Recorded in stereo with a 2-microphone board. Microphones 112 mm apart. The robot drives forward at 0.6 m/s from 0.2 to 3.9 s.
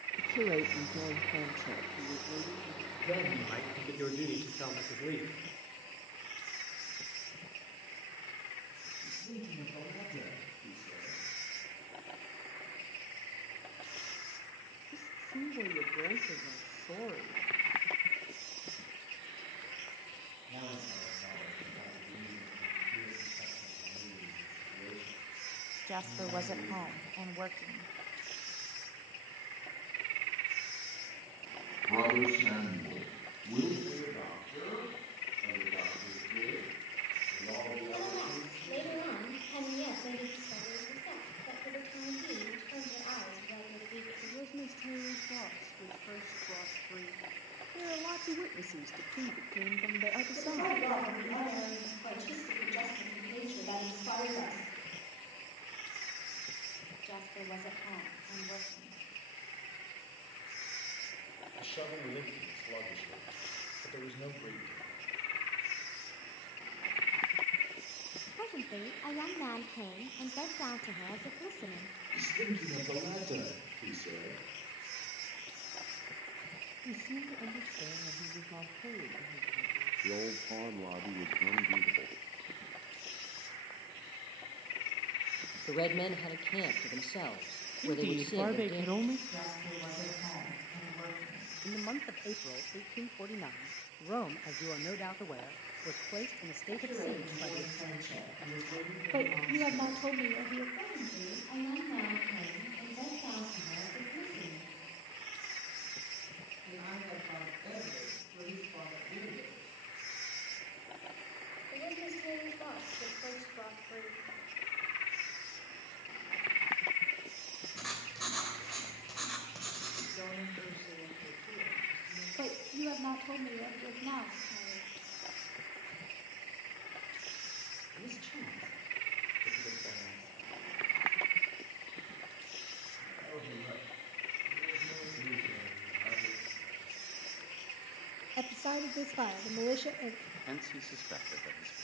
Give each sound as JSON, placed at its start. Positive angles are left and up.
{"t": 0.2, "sound": "a woman speaking", "side_deg": -35, "distance_m": 0.6}
{"t": 2.9, "sound": "a man speaking", "side_deg": 15, "distance_m": 3.5}
{"t": 9.0, "sound": "a man speaking", "side_deg": 50, "distance_m": 7.5}
{"t": 14.9, "sound": "a woman speaking", "side_deg": 25, "distance_m": 1.1}
{"t": 20.5, "sound": "a man speaking", "side_deg": -85, "distance_m": 5.5}
{"t": 25.9, "sound": "a woman speaking", "side_deg": -20, "distance_m": 0.7}
{"t": 31.9, "sound": "a man speaking", "side_deg": -25, "distance_m": 6.0}
{"t": 33.8, "sound": "a man speaking", "side_deg": 70, "distance_m": 6.5}
{"t": 37.9, "sound": "a woman speaking", "side_deg": 75, "distance_m": 4.0}
{"t": 44.2, "sound": "a woman speaking", "side_deg": 30, "distance_m": 1.3}
{"t": 47.8, "sound": "a woman speaking", "side_deg": -25, "distance_m": 1.2}
{"t": 50.4, "sound": "a woman speaking", "side_deg": 75, "distance_m": 9.5}
{"t": 57.0, "sound": "a woman speaking", "side_deg": 55, "distance_m": 2.5}
{"t": 61.6, "sound": "a man speaking", "side_deg": 60, "distance_m": 3.0}
{"t": 68.4, "sound": "a woman speaking", "side_deg": 20, "distance_m": 1.0}
{"t": 72.1, "sound": "a man speaking", "side_deg": -70, "distance_m": 3.0}
{"t": 76.8, "sound": "a woman speaking", "side_deg": -25, "distance_m": 1.0}
{"t": 80.0, "sound": "a man speaking", "side_deg": -60, "distance_m": 0.6}
{"t": 85.7, "sound": "a man speaking", "side_deg": 45, "distance_m": 1.0}
{"t": 87.8, "sound": "a woman speaking", "side_deg": -15, "distance_m": 0.6}
{"t": 89.3, "sound": "a woman speaking", "side_deg": 15, "distance_m": 6.5}
{"t": 91.6, "sound": "a man speaking", "side_deg": 20, "distance_m": 0.5}
{"t": 96.7, "sound": "a woman speaking", "side_deg": -35, "distance_m": 7.5}
{"t": 99.1, "sound": "a woman speaking", "side_deg": -60, "distance_m": 1.7}
{"t": 100.8, "sound": "a woman speaking", "side_deg": 30, "distance_m": 5.5}
{"t": 106.7, "sound": "a woman speaking", "side_deg": -55, "distance_m": 7.5}
{"t": 111.7, "sound": "a woman speaking", "side_deg": 30, "distance_m": 3.5}
{"t": 117.8, "sound": "writing", "side_deg": 0, "distance_m": 4.0}
{"t": 120.1, "sound": "a woman speaking", "side_deg": 15, "distance_m": 2.5}
{"t": 122.4, "sound": "a woman speaking", "side_deg": -45, "distance_m": 2.0}
{"t": 128.0, "sound": "a man speaking", "side_deg": 5, "distance_m": 3.0}
{"t": 133.0, "sound": "a man speaking", "side_deg": -30, "distance_m": 6.0}
{"t": 138.4, "sound": "a woman speaking", "side_deg": -60, "distance_m": 0.7}
{"t": 140.5, "sound": "a man speaking", "side_deg": 5, "distance_m": 0.9}